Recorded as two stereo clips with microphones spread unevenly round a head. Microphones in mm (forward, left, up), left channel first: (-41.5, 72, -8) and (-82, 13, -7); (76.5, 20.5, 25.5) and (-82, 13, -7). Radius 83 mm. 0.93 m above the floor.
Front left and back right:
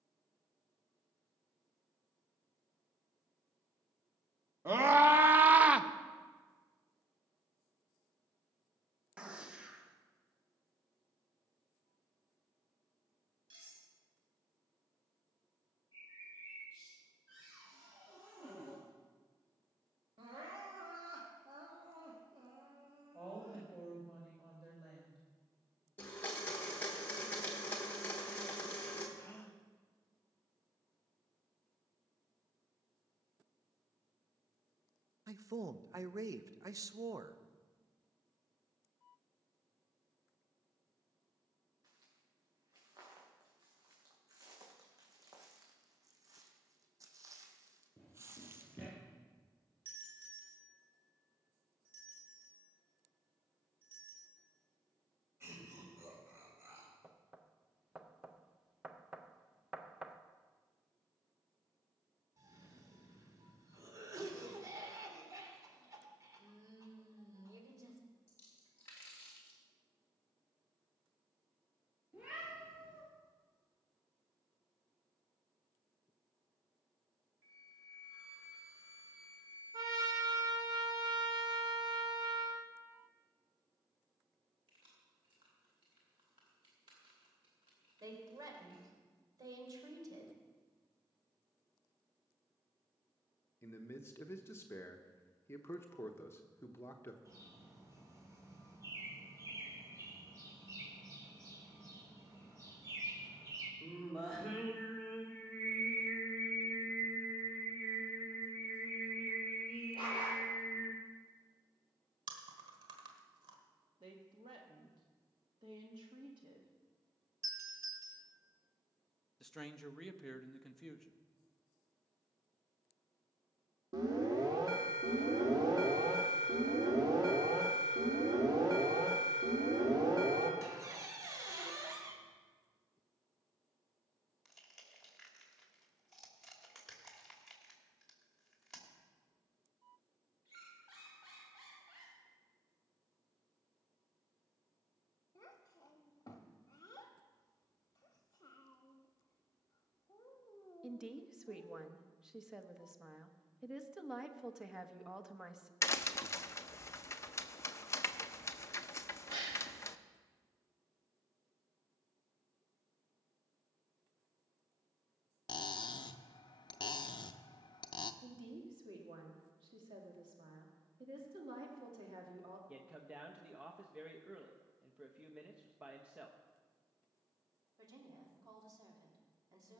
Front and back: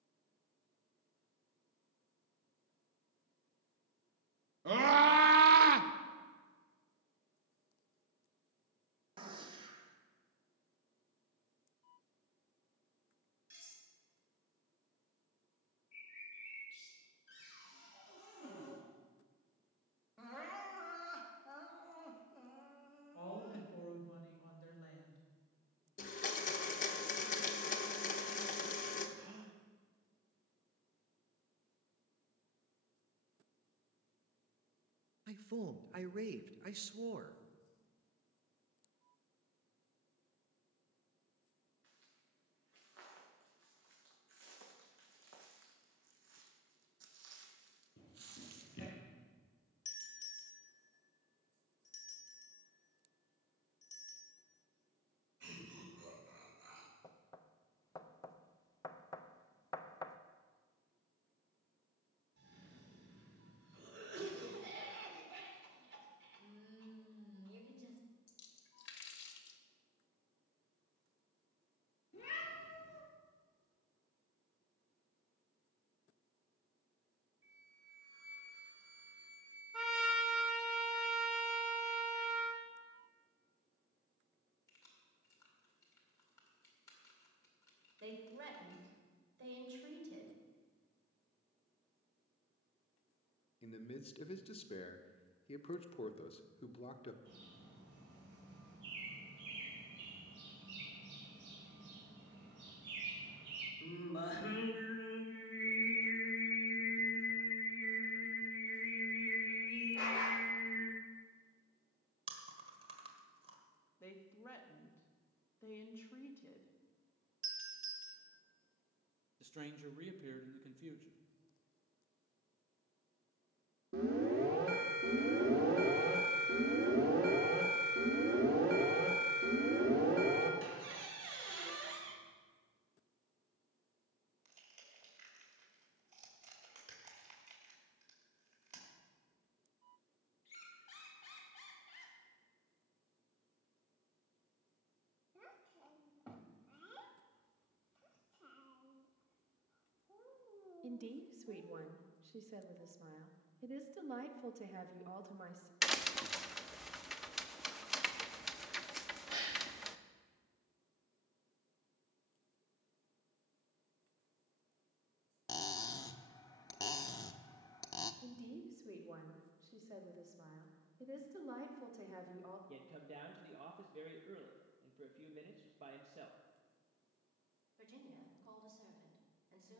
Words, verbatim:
Ah! All had borrowed money on their land. I foamed, I raved, I swore. Mm, you can just. They threatened. They entreated. In the midst of his despair, he approached Porthos, who blocked a... They threatened. They entreated. The stranger reappeared in the confusion. Indeed, sweet one, she said with a smile. It is delightful to have you all to myself. Indeed, sweet one, she said with a smile. It is delightful to have you all. He had come down to the office very early, and for a few minutes was by himself. Virginia called a servant, and soon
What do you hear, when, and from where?
4.7 s a scream: straight behind, 1.5 m; by 5.9 s 160° left, 0.7 m
9.2 s a gunshot: 165° left, 1.1 m
13.5 s cutlery clinking: 100° right, 6 m
15.9 s a bird: 50° right, 4.5 m
17.3 s a cupboard door: 45° right, 5.5 m
20.2 s crying: 90° right, 2.0 m
23.1 s a woman speaking: 35° right, 4 m
26.0 s a blender: straight ahead, 1.0 m
29.2 s a gasp: 115° left, 1.5 m
35.3 s a man speaking: 165° right, 0.6 m
41.8 s footsteps: 155° right, 5 m; by 48.9 s 165° right, 1.1 m
48.0 s a drawer: 25° right, 5 m
49.9 s a doorbell: 45° right, 2.5 m
55.4 s laughter: straight behind, 6.5 m
57.0 s knocking: 60° right, 0.5 m
62.4 s a cough: 165° right, 3.5 m
68.3 s a splash: 15° right, 1.5 m
72.1 s a cat meowing: 45° right, 2.5 m
77.4 s a flute: 155° left, 3.5 m
79.7 s a trumpet: 85° right, 1.7 m
84.7 s keys jangling: 70° right, 2 m
88.0 s a woman speaking: 155° right, 3.5 m
93.6 s a man speaking: 45° left, 0.8 m
97.2 s a bird: 165° right, 4 m
103.8 s singing: 30° right, 1.7 m
109.9 s a dog barking: 80° right, 6.5 m
112.3 s chewing: 115° right, 1.5 m
114.0 s a woman speaking: 80° right, 1.4 m
117.4 s a doorbell: 175° right, 7 m
119.4 s a man speaking: 140° left, 0.7 m
123.9 s an alarm: 150° right, 2.0 m
130.6 s a squeak: 165° right, 3 m
134.4 s crushing: 145° left, 2.5 m
140.4 s a squeak: 50° right, 2 m
145.3 s a child speaking: 95° left, 1.0 m
150.8 s a woman speaking: 155° left, 1.0 m
155.8 s a crack: 100° left, 0.5 m
159.3 s a gasp: 110° right, 2 m
165.5 s cutlery clinking: 70° left, 0.5 m
168.2 s a woman speaking: 110° right, 1.7 m
172.7 s a man speaking: 165° left, 0.9 m
177.8 s a woman speaking: 150° right, 2.5 m